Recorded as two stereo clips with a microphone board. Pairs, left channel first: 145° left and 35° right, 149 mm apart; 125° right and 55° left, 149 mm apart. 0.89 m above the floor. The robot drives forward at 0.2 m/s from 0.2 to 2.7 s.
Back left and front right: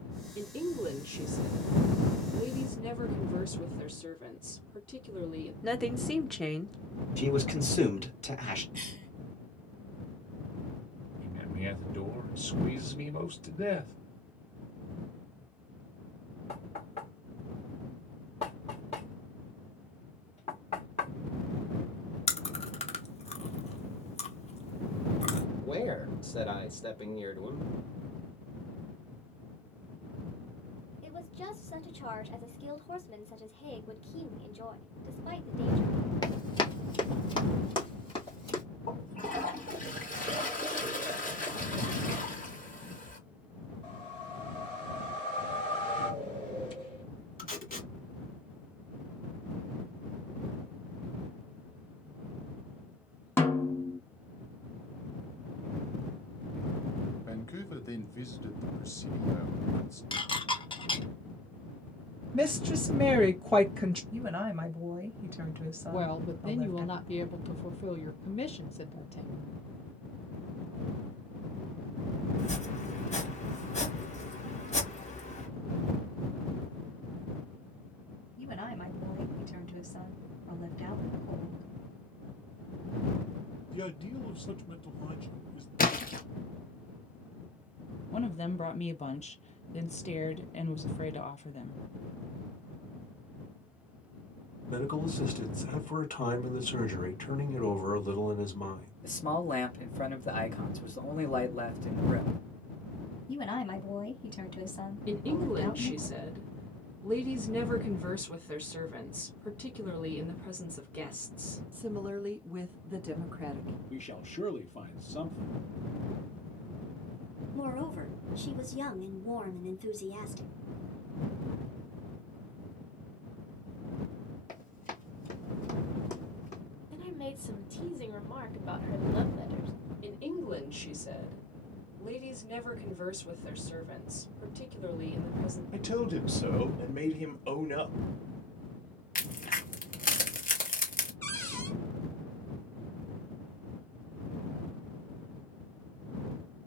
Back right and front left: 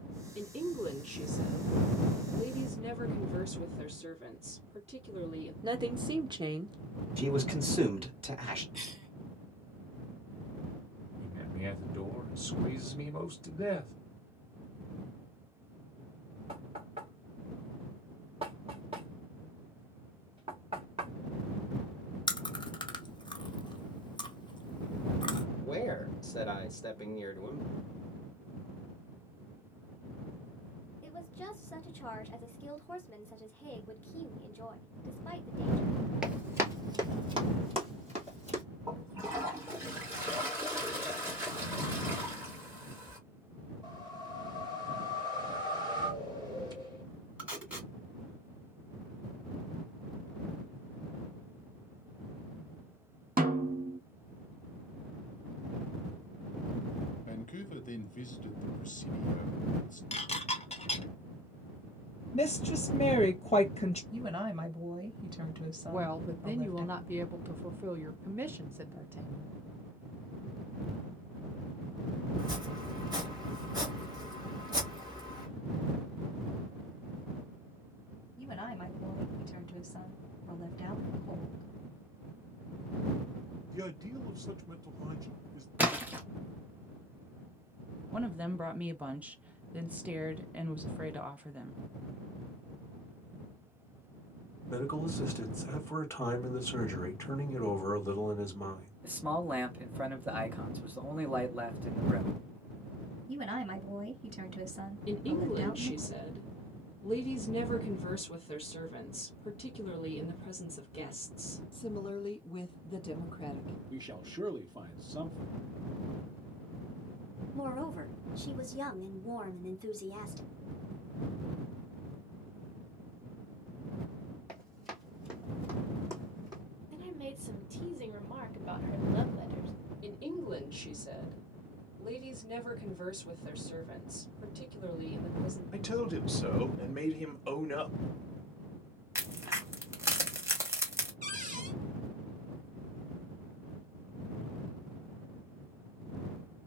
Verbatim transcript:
In England, she said, ladies never converse with their servants, particularly... Nothing seemed changed. She was consumed to ash. He met me at the door and squeezes me most to death. Where? Said I, stepping near to him. It was just such a charge as a skilled horseman such as Haig would keenly enjoy, despite the danger. Vancouver then visited the Presidio once. Mistress Mary quite con- You and I, my boy, he turned to his son. Well, but then you will not be able to fulfill your commission, said D'Artagnan. You and I, my boy, he turned to his son, are left out in the cold. The ideal of such mental hygiene is... One of them brought me a bunch, then stared and was afraid to offer them. Medical assistants sat for a time in the surgery, turning it over a little in his mind. A small lamp in front of the icons was the only light left in the room. You and I, my boy, he turned to his son. In England, she said, ladies never converse with their servants, particularly in the presence of guests. Similarly with the democratic. We shall surely find something. Moreover, she was young and warm and enthusiastic. Then I made some teasing remark about her love letters. In England, she said, ladies never converse with their servants, particularly in the presence... I told him so and made him own up.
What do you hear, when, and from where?
0.3 s a woman speaking: 80° left, 1.9 m; by 5.5 s 95° left, 1.9 m
5.6 s a woman speaking: 60° left, 0.5 m
7.2 s a man speaking: 105° left, 2.0 m
8.7 s a cough: 10° right, 0.7 m
11.2 s a man speaking: 125° left, 2 m
16.5 s knocking: 105° left, 1.1 m
22.3 s chewing: straight behind, 0.6 m
25.5 s a man speaking: 175° right, 1.0 m
31.0 s a woman speaking: 165° left, 1.0 m
36.2 s running footsteps: 135° left, 0.9 m; by 38.6 s 90° left, 2.0 m
38.9 s a toilet flushing: 130° left, 1.9 m
43.8 s a whoosh: 105° left, 1.2 m
47.4 s tape being pulled: 135° left, 1.6 m
53.4 s a snare drum: 70° left, 0.8 m
57.3 s a man speaking: 145° right, 0.7 m
60.1 s dishes clattering: 165° right, 0.6 m
62.3 s a woman speaking: 125° right, 0.5 m
64.1 s a woman speaking: 30° left, 1.0 m
65.8 s a woman speaking: 125° left, 0.5 m
72.4 s chopping: 115° left, 1.5 m
78.4 s a woman speaking: 170° left, 1.3 m
83.7 s a man speaking: 110° left, 0.7 m
85.8 s a splash: 135° left, 0.6 m
88.1 s a woman speaking: 135° left, 0.6 m
94.7 s a man speaking: 165° left, 1.2 m
99.0 s a man speaking: 135° left, 1.0 m
103.3 s a woman speaking: 90° left, 1.6 m
105.1 s a woman speaking: 140° right, 1.1 m
111.7 s a woman speaking: 105° right, 0.7 m
113.9 s a man speaking: 115° left, 1.0 m
117.5 s a woman speaking: 120° left, 1.4 m
124.5 s running footsteps: 155° left, 1.6 m; by 126.6 s 115° left, 1.9 m
126.9 s a woman speaking: 95° left, 1.2 m
130.0 s a woman speaking: 115° left, 1.9 m
135.7 s a man speaking: 145° left, 1.4 m
139.2 s a crack: 125° left, 0.7 m
141.2 s a cupboard door: 75° left, 0.8 m